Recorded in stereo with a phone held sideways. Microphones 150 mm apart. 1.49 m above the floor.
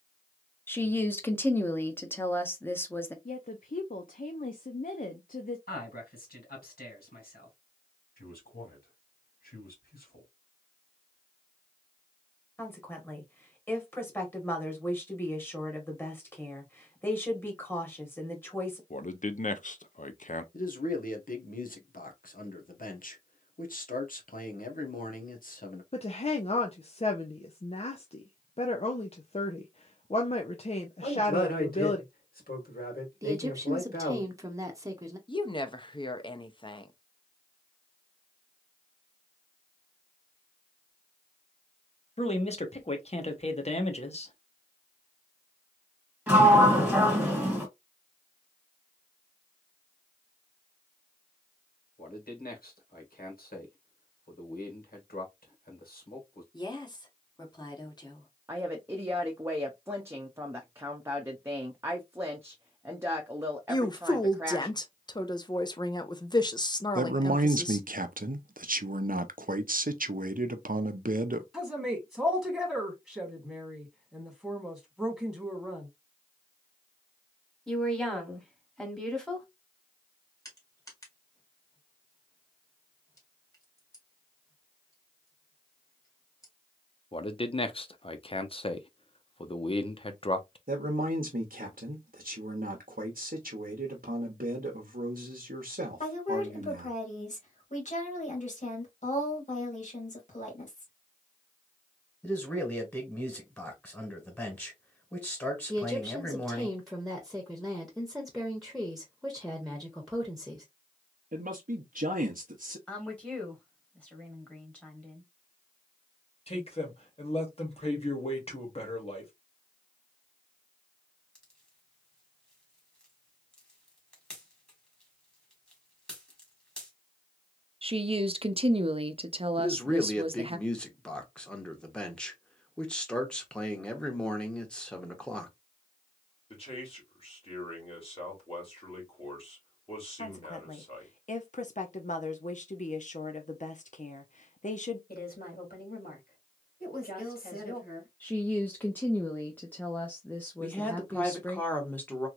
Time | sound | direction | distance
0.7 | a woman speaking | 15° left (ahead or behind) | 0.8 m
3.2 | a woman speaking | 65° left (ahead or behind) | 0.5 m
5.7 | a man speaking | 85° left | 2.5 m
8.2 | a man speaking | 85° left | 2.5 m
12.6 | a woman speaking | 15° left (ahead or behind) | 1.5 m
18.9 | a man speaking | 60° left (ahead or behind) | 0.5 m
20.5 | a man speaking | 65° left (ahead or behind) | 1.0 m
25.9 | a woman speaking | 45° left (ahead or behind) | 0.5 m
31.0 | a man speaking | 85° left | 1.9 m
33.2 | a woman speaking | 20° right (ahead or behind) | 0.6 m
35.3 | a woman speaking | 35° left (ahead or behind) | 0.6 m
42.2 | a man speaking | 45° left (ahead or behind) | 1.0 m
46.3 | a sliding door | 10° right (ahead or behind) | 1.6 m
52.0 | a man speaking | 80° left | 1.7 m
56.5 | a woman speaking | 30° left (ahead or behind) | 1.3 m
58.5 | a woman speaking | 15° right (ahead or behind) | 0.5 m
63.7 | a woman speaking | 30° left (ahead or behind) | 0.6 m
67.0 | a man speaking | 70° right (ahead or behind) | 0.5 m
71.5 | a woman speaking | centre (ahead or behind) | 1.4 m
77.7 | a woman speaking | 5° left (ahead or behind) | 1.3 m
80.5 | crushing | 20° left (ahead or behind) | 1.8 m
87.1 | a man speaking | 40° left (ahead or behind) | 0.6 m
90.7 | a man speaking | 85° right | 0.8 m
96.0 | a woman speaking | 55° left (ahead or behind) | 2 m
102.2 | a man speaking | 10° left (ahead or behind) | 1.5 m
105.7 | a woman speaking | centre (ahead or behind) | 1.0 m
111.3 | a man speaking | 65° right (ahead or behind) | 0.7 m
112.9 | a woman speaking | 10° left (ahead or behind) | 1.4 m
116.5 | a man speaking | 40° left (ahead or behind) | 1.6 m
121.3 | a pop | 5° left (ahead or behind) | 1.7 m
127.8 | a woman speaking | 40° right (ahead or behind) | 0.5 m
129.6 | a man speaking | 5° left (ahead or behind) | 1.0 m
136.5 | a man speaking | 40° left (ahead or behind) | 2 m
140.2 | a woman speaking | 55° left (ahead or behind) | 0.6 m
145.1 | a woman speaking | 80° left | 2.5 m
146.8 | a woman speaking | 80° left | 2.5 m
148.2 | a woman speaking | 10° left (ahead or behind) | 0.5 m
150.6 | a woman speaking | 10° left (ahead or behind) | 1.2 m